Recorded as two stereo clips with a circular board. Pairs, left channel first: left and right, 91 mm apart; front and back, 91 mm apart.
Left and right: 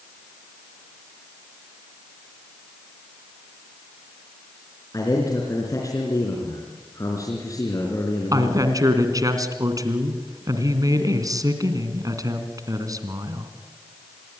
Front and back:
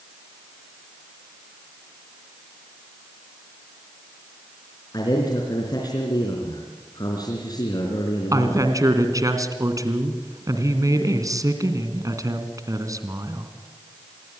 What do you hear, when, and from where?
4.9 s a man speaking: 40° left, 4.5 m
8.3 s a woman speaking: 135° right, 2.5 m